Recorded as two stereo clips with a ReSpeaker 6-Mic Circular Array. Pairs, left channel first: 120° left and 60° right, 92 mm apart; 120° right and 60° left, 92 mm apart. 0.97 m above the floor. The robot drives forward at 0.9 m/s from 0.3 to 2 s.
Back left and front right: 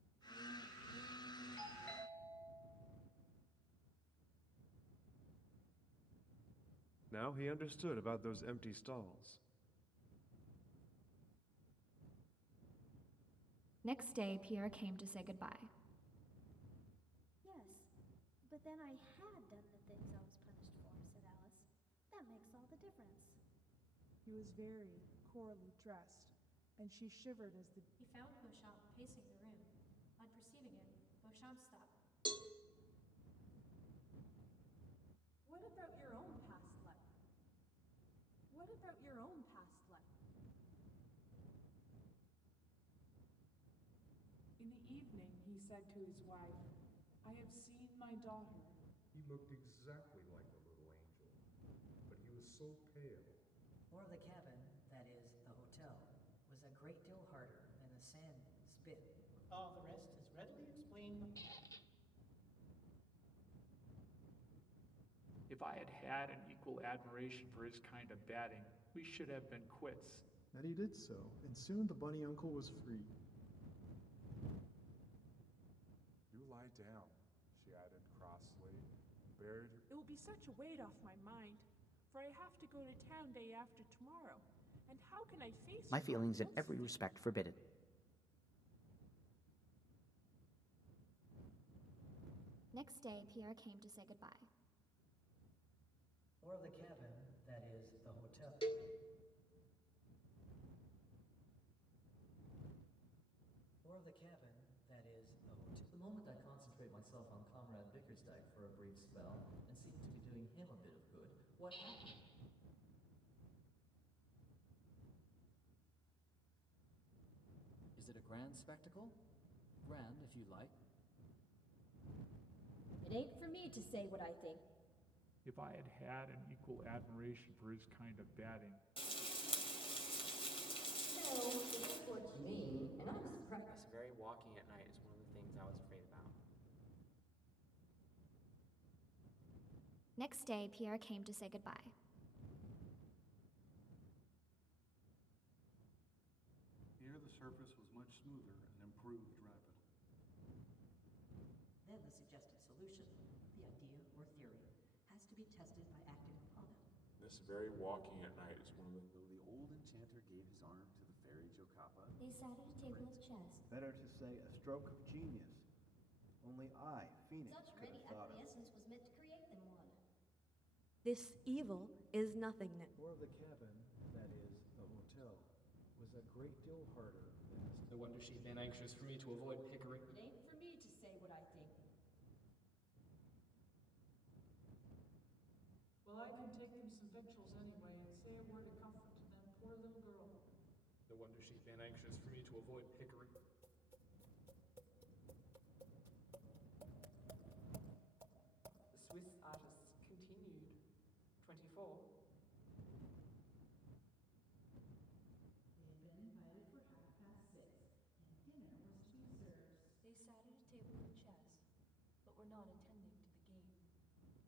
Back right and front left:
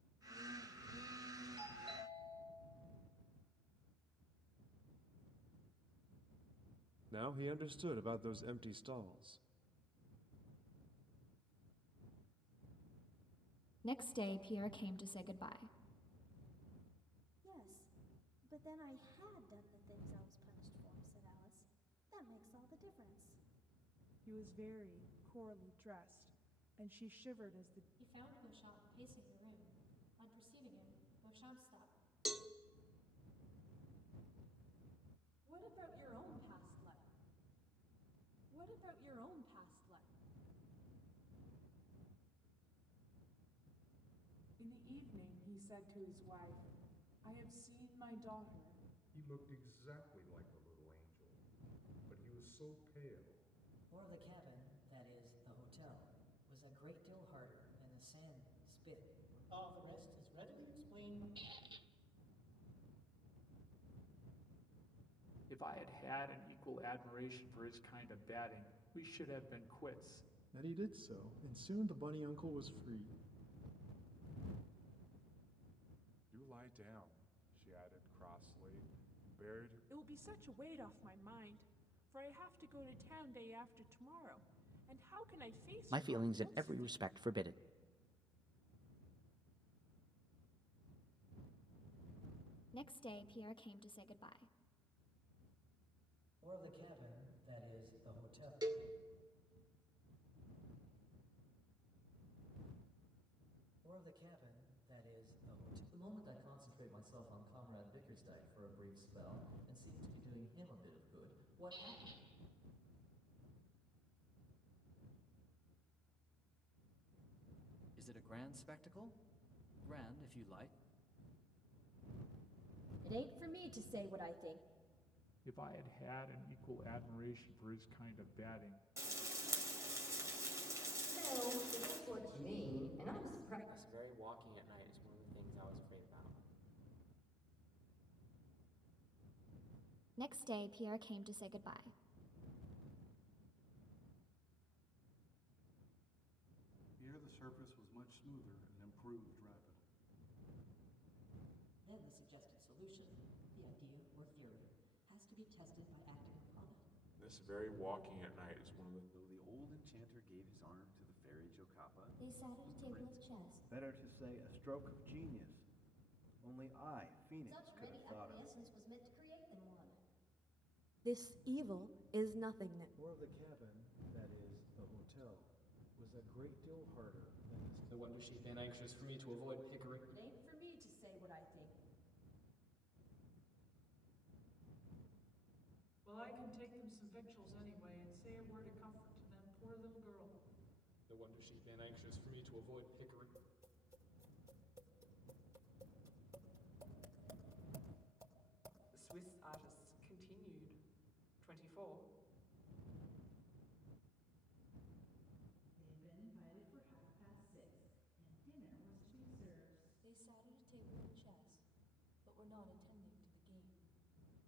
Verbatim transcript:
Now he understood about those empty stalls. Next day, Pierre came to say goodbye. Yes, but then I had done the things I was punished for, said Alice. That makes all the difference. He was very poorly dressed, and she shivered as the... He found Beauchamp pacing the room. On perceiving him, Beauchamp stopped. What about your own past life? What about your own past life? In the evening, he said to his wife, I have seen my daughter. He looked exactly like the little angel, but he was so pale. Or the cabin, that is, the hotel, was a great deal harder than a sand spit. All the rest is readily explained. If I had had an equal admiration for his kind of batting, we should have been quits. And he did so, and soon the bunny uncle was free. You lie down, she added crossly, and buried her. It will be such a weight off my mind, for I have to go to town day after tomorrow. And how can I face my feelings in every respect forbid it. Next day, Pierre came to say goodbye. Or the cabin, that is, the hotel. Or the cabin, that is, the hotel. The moment I concentrate myself on Comrade Bickerstaff for a brief spell, and seek to be doing him a bit of good, what happened? Is it a grand spectacle? Grand, if you like. It ain't for me to say what I think. If I had had an equal admiration for his kind of batting. So, if that's what you mean, and I'm surprised. This very walking at night is one of the things I was afraid about. Next day, Pierre came to say goodbye. Here the surface was much smoother and improved rapidly. Then the suggested solution, the idea or theory, has to be tested by acting upon it. This very walking at night is one of the... Though the old enchanter gave his arm to the fairy Jocapa... They sat at a table of chess. Better to say a stroke of genius. Only I, Phoenix, Such could have thought of... Such ready acquiescence was meant to create them one. This evil is nothingness. Or the cabin, that is, the hotel, was a great deal harder than this... No wonder she'd been anxious for me to avoid Pickering. It ain't for me to say what I think. Well, I can take them some victuals anyway and say a word of comfort to them poor little girl. No wonder she'd been anxious for me to avoid Pickering. The Swiss artists continued. twenty-four. They had been invited for half past six, and dinner was to be served. They sat at a table of chess, but were not attending to the game.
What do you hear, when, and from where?
1.6 s a doorbell: 45° left, 9 m
7.1 s a man speaking: 45° left, 0.7 m
13.8 s a woman speaking: 135° right, 1.0 m
17.4 s a woman speaking: 15° left, 2.5 m
24.3 s a woman speaking: 10° right, 0.7 m
28.0 s a woman speaking: 55° left, 8 m
32.2 s a cowbell: 25° right, 1.3 m
35.5 s a woman speaking: 60° left, 4 m
38.5 s a woman speaking: 70° left, 2 m
44.6 s a woman speaking: 105° left, 2.5 m
49.1 s a man speaking: 175° left, 3.5 m
53.9 s a man speaking: 60° left, 5.5 m
59.5 s a man speaking: 45° left, 5.5 m
61.4 s a squeak: 70° left, 0.8 m
65.5 s a man speaking: 160° right, 1.5 m
70.5 s a man speaking: 75° left, 1.0 m
76.3 s a man speaking: 10° right, 1.2 m
79.9 s a woman speaking: straight ahead, 1.3 m
85.9 s a man speaking: 80° left, 0.6 m
92.7 s a woman speaking: 105° right, 1.0 m
96.4 s a man speaking: 45° left, 5 m
98.6 s a cowbell: 105° left, 2.5 m
103.8 s a man speaking: 95° left, 4.5 m
105.9 s a man speaking: 95° left, 5.5 m
111.7 s a squeak: 95° left, 6 m
118.0 s a man speaking: 155° left, 1.3 m
123.0 s a woman speaking: 105° left, 1.3 m
125.5 s a man speaking: 125° right, 0.8 m
129.0 s frying: 115° left, 3 m
131.1 s a woman speaking: 150° left, 5 m
133.7 s a man speaking: 35° left, 3 m
140.2 s a woman speaking: 30° left, 0.8 m
147.0 s a man speaking: 175° right, 2 m
151.8 s a man speaking: 65° left, 7.5 m
157.2 s a man speaking: 140° left, 3 m
159.1 s a man speaking: 10° right, 1.7 m
162.2 s a woman speaking: 95° left, 5.5 m
163.7 s a man speaking: 5° right, 1.5 m
167.5 s a woman speaking: 100° left, 8 m
171.1 s a woman speaking: 20° left, 0.9 m
173.0 s a man speaking: 90° left, 1.3 m
177.9 s a man speaking: 90° left, 5.5 m
180.1 s a woman speaking: 115° left, 6 m
186.1 s a woman speaking: 145° left, 9 m
191.1 s a man speaking: 55° left, 3.5 m
193.3 s tapping: 5° left, 2 m
198.9 s a woman speaking: 150° left, 4 m
205.8 s a woman speaking: 130° left, 10 m
210.0 s a woman speaking: 40° left, 4 m